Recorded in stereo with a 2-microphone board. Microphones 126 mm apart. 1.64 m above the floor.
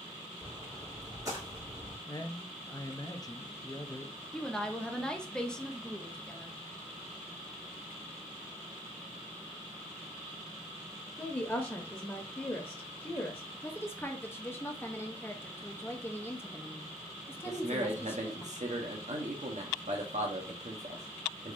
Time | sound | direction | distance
0.4 | a splash | 25° right (ahead or behind) | 1.8 m
2.1 | a man speaking | 30° left (ahead or behind) | 0.5 m
4.3 | a woman speaking | 5° left (ahead or behind) | 0.6 m
11.2 | a woman speaking | 20° left (ahead or behind) | 0.5 m
13.5 | a woman speaking | 15° left (ahead or behind) | 0.7 m
17.4 | a man speaking | 65° right (ahead or behind) | 0.8 m